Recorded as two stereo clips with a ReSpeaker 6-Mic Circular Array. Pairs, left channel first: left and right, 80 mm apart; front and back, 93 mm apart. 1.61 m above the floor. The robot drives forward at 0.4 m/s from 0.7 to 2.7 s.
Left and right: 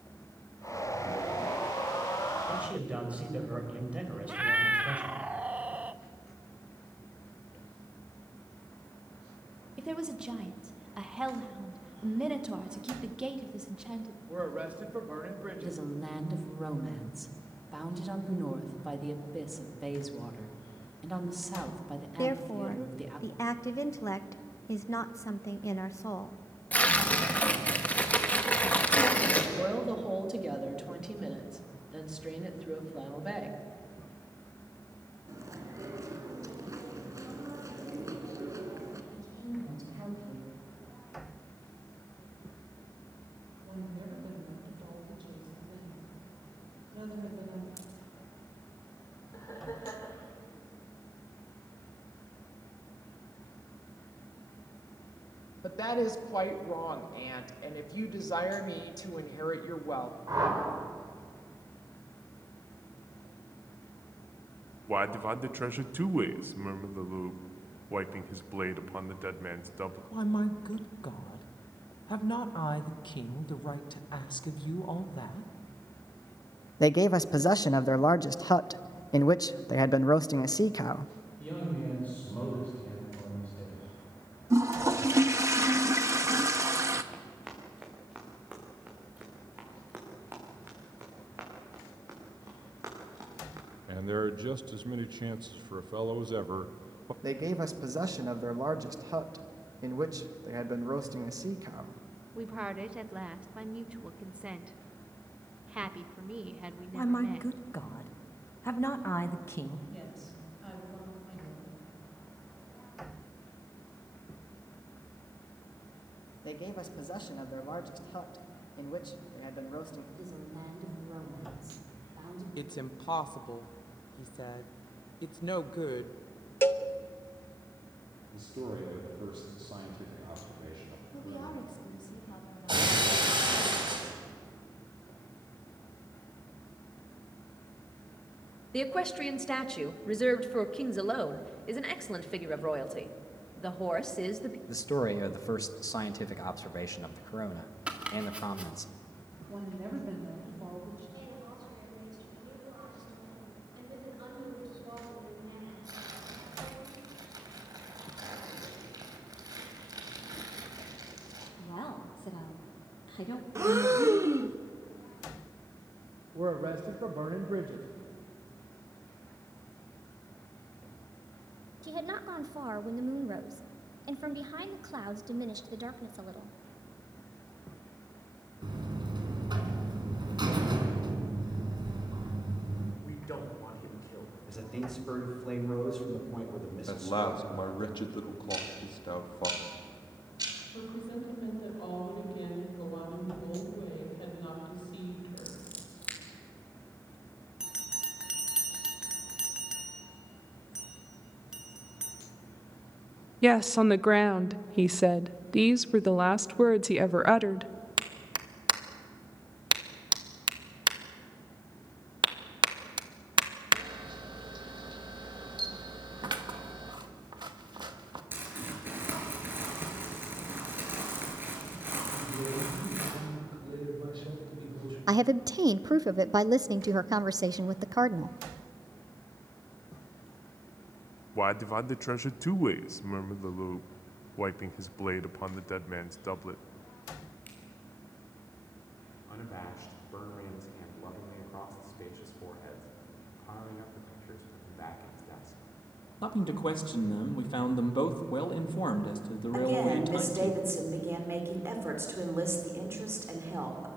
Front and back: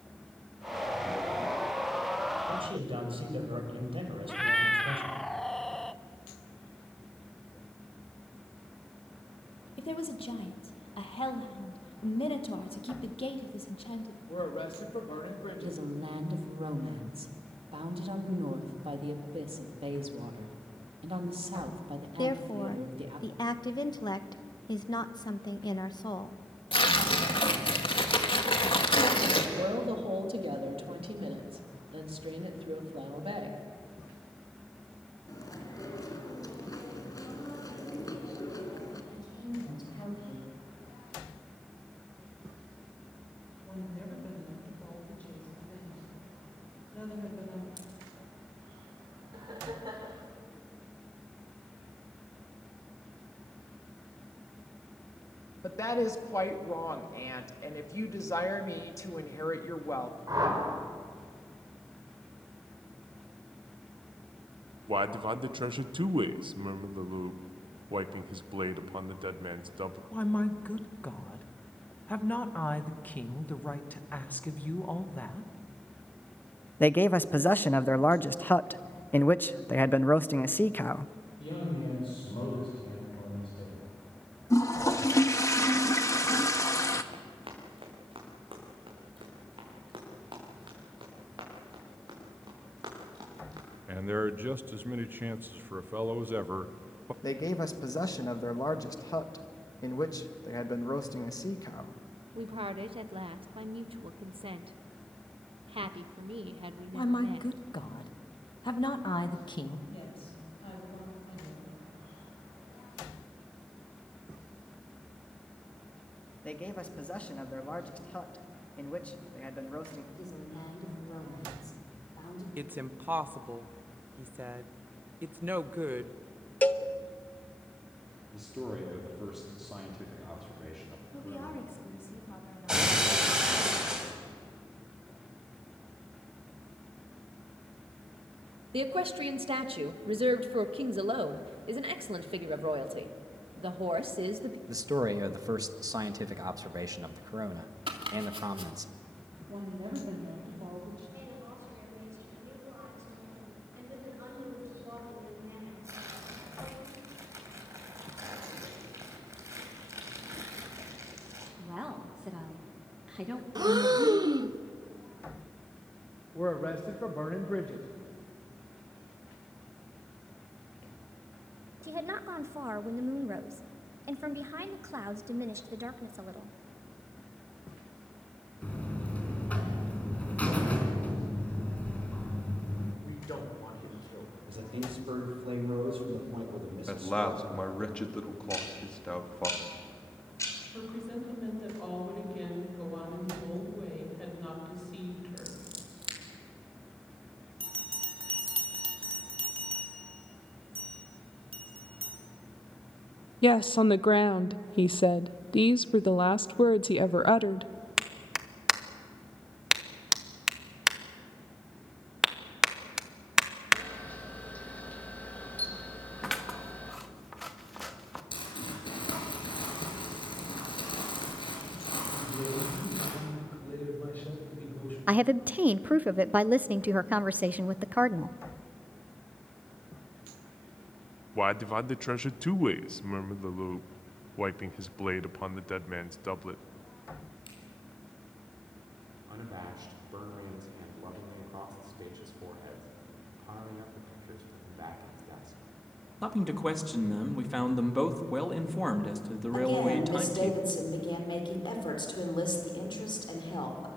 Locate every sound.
2.5 s a man speaking: 165° right, 6 m
4.3 s a cat meowing: 75° right, 0.8 m
9.8 s a woman speaking: 10° right, 2 m
14.3 s a man speaking: 15° right, 3 m
15.6 s a woman speaking: straight behind, 3 m
22.2 s a woman speaking: 40° left, 1.4 m
26.7 s tearing paper: 20° left, 2 m
29.6 s a woman speaking: 170° right, 3.5 m
35.3 s chewing: 45° right, 3 m
39.1 s a woman speaking: 45° right, 8 m
43.6 s a woman speaking: 75° right, 7 m
47.8 s a pop: 140° left, 6.5 m
49.3 s laughter: 140° left, 6.5 m
55.6 s a woman speaking: 55° left, 2 m
60.3 s a whoosh: 130° right, 6 m
64.9 s a man speaking: 155° right, 1.2 m
70.1 s a woman speaking: 70° left, 1.6 m
76.8 s a man speaking: 65° left, 0.7 m
81.4 s a man speaking: 20° left, 6.5 m
84.5 s a toilet flushing: 45° right, 1.3 m
87.1 s running footsteps: 175° right, 6 m; by 93.7 s 135° right, 8.5 m
93.9 s a man speaking: 110° right, 0.9 m
97.2 s a man speaking: 50° right, 1.7 m
102.3 s a woman speaking: 165° right, 1.1 m
106.9 s a woman speaking: 35° left, 1.7 m
109.9 s a woman speaking: 5° left, 7.5 m
116.4 s a man speaking: 75° left, 2.5 m
120.2 s a woman speaking: 50° right, 5 m
122.6 s a woman speaking: 110° left, 1.1 m
126.6 s a cowbell: 55° left, 1.0 m
128.3 s a man speaking: 95° right, 3.5 m
131.1 s a woman speaking: 65° left, 3 m
132.7 s breaking glass: 100° right, 4.5 m
138.7 s a woman speaking: 175° left, 1.9 m
144.7 s a man speaking: 130° left, 1.6 m
147.9 s chopping: 165° right, 2.5 m
149.5 s a woman speaking: 150° right, 3.5 m
151.1 s a woman speaking: 120° right, 8 m
155.8 s tearing paper: 125° right, 4 m
161.6 s a woman speaking: 100° left, 1.8 m
163.6 s breathing: 140° right, 0.6 m
166.3 s a man speaking: 75° right, 2 m
171.8 s a woman speaking: 120° right, 1.4 m
178.6 s a buzzer: 75° right, 3.5 m
183.0 s a man speaking: 45° left, 4.5 m
184.5 s a man speaking: 175° left, 6 m
186.9 s a man speaking: 80° left, 2.5 m
188.5 s ticking: 55° right, 5.5 m
190.7 s a woman speaking: 85° left, 8.5 m
195.4 s scissors: 160° left, 3.5 m
197.6 s a bell: 170° right, 2.5 m
203.4 s a woman speaking: straight ahead, 0.5 m
208.0 s a clap: 95° right, 1.0 m
213.7 s a camera shutter: 70° right, 2.5 m
216.2 s scissors: 90° right, 1.6 m
218.3 s crumpling: 25° right, 5.5 m
222.1 s a man speaking: 70° right, 8.5 m
225.1 s a woman speaking: 110° right, 0.6 m
231.3 s a man speaking: 75° left, 0.6 m
237.5 s a finger snap: 20° left, 6 m
239.3 s a man speaking: 140° left, 4 m
246.2 s a man speaking: 90° left, 2 m
249.5 s a woman speaking: 30° right, 4.5 m